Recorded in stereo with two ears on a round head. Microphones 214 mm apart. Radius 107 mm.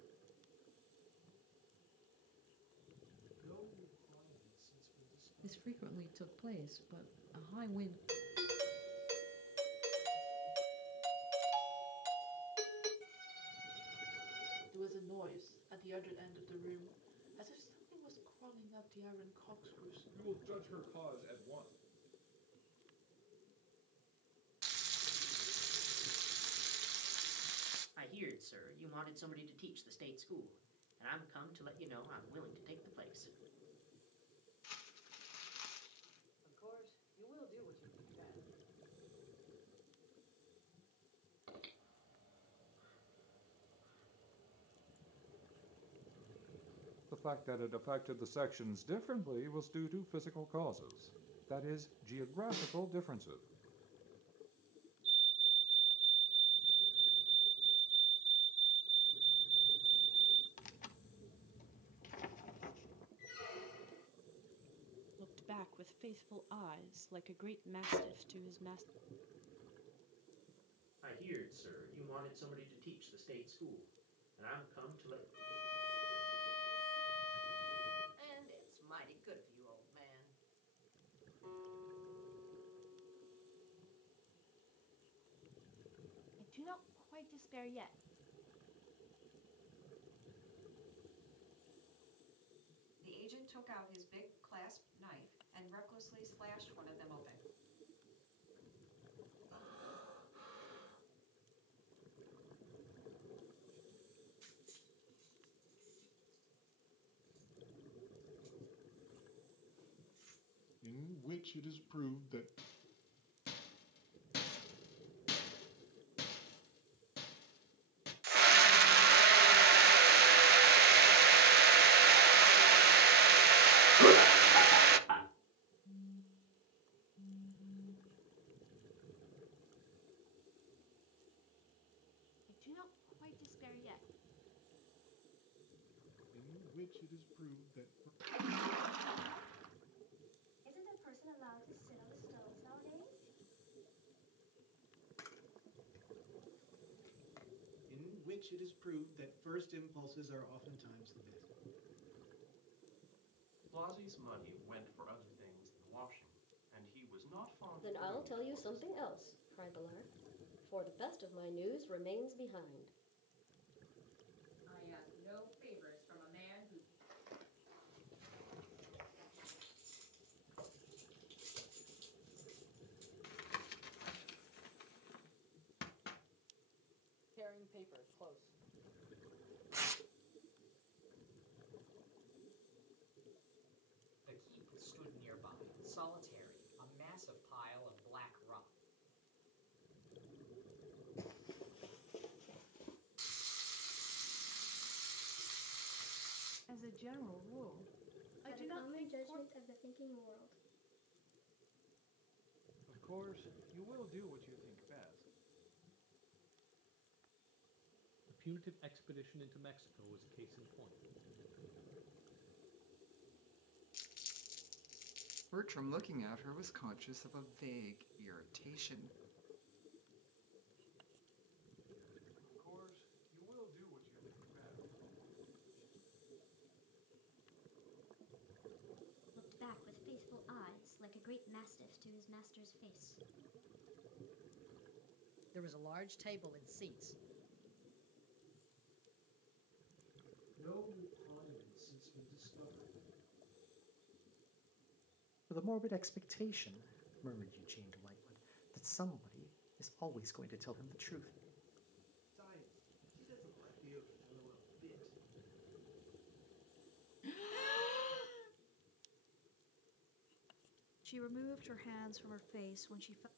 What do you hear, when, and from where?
3.4 s a man speaking: 75° right (ahead or behind), 6 m
5.4 s a woman speaking: 40° right (ahead or behind), 1.3 m
8.1 s a doorbell: 15° right (ahead or behind), 2 m
13.0 s a violin: 80° right, 3.5 m
14.7 s a woman speaking: 40° right (ahead or behind), 2.5 m
20.1 s a man speaking: 45° right (ahead or behind), 1.1 m
24.6 s frying: 45° right (ahead or behind), 0.7 m
28.0 s a man speaking: 70° right (ahead or behind), 2.5 m
34.6 s crumpling: 75° left (ahead or behind), 1.3 m
36.4 s a man speaking: 30° left (ahead or behind), 2.5 m
41.5 s breathing: 70° right (ahead or behind), 3.5 m
47.1 s a man speaking: 15° right (ahead or behind), 0.5 m
52.5 s a snare drum: 80° right, 6 m
55.0 s a fire alarm: 60° right (ahead or behind), 4.5 m
60.6 s tearing paper: 35° left (ahead or behind), 0.7 m
63.2 s a squeak: 40° left (ahead or behind), 1.8 m
65.2 s a woman speaking: 30° right (ahead or behind), 0.6 m
67.8 s a thud: 65° right (ahead or behind), 3 m
71.0 s a man speaking: 75° right (ahead or behind), 2.5 m
75.3 s a violin: 40° left (ahead or behind), 1.7 m
78.2 s a woman speaking: 85° right, 3 m
81.4 s a guitar: 85° right, 6 m
86.4 s a woman speaking: 5° left (ahead or behind), 1.1 m
93.0 s a woman speaking: 70° right (ahead or behind), 4.5 m
99.5 s breathing: 70° right (ahead or behind), 6 m
104.4 s keys jangling: 85° right, 6 m
110.8 s a man speaking: 20° left (ahead or behind), 1.0 m
112.6 s a rattle: 45° left (ahead or behind), 1.5 m
118.2 s a scream: 45° right (ahead or behind), 1.1 m
124.0 s laughter: 75° right (ahead or behind), 2.5 m
125.8 s a phone buzzing: 30° left (ahead or behind), 0.7 m
132.5 s a woman speaking: 60° left (ahead or behind), 1.1 m
136.3 s a man speaking: 45° left (ahead or behind), 0.7 m
138.2 s a splash: 65° right (ahead or behind), 0.8 m
140.7 s a woman speaking: 80° right, 6 m
145.2 s a camera shutter: 15° left (ahead or behind), 0.7 m
147.9 s a man speaking: 55° right (ahead or behind), 2.5 m
153.7 s a woman speaking: 70° right (ahead or behind), 3.5 m
157.8 s a woman speaking: 25° left (ahead or behind), 1.7 m
164.7 s a woman speaking: 65° right (ahead or behind), 5 m
167.0 s footsteps: 50° right (ahead or behind), 3 m; by 169.7 s 30° right (ahead or behind), 1.3 m
168.7 s keys jangling: 80° right, 6 m
173.2 s tapping: 45° left (ahead or behind), 1.3 m
177.4 s tearing paper: 10° right (ahead or behind), 0.9 m
184.3 s a man speaking: 75° right (ahead or behind), 5 m
191.2 s running footsteps: 10° left (ahead or behind), 1.2 m; by 193.0 s 40° left (ahead or behind), 1.9 m
193.2 s frying: 65° right (ahead or behind), 5 m
196.7 s a woman speaking: 5° left (ahead or behind), 1.7 m
198.5 s a woman speaking: 45° left (ahead or behind), 1.8 m
202.9 s a man speaking: 30° right (ahead or behind), 0.8 m
208.3 s a man speaking: 50° right (ahead or behind), 0.6 m
213.9 s crumpling: 40° left (ahead or behind), 1.0 m
215.5 s a woman speaking: 70° right (ahead or behind), 1.1 m
222.4 s a man speaking: 75° right (ahead or behind), 4 m
229.3 s a woman speaking: 60° left (ahead or behind), 1.5 m
235.5 s a man speaking: 40° right (ahead or behind), 0.5 m
240.6 s a man speaking: 75° right (ahead or behind), 5.5 m
245.5 s a man speaking: 10° left (ahead or behind), 0.8 m
252.3 s a man speaking: 70° right (ahead or behind), 2 m
257.2 s a gasp: 35° left (ahead or behind), 0.9 m
261.1 s a woman speaking: 50° left (ahead or behind), 0.5 m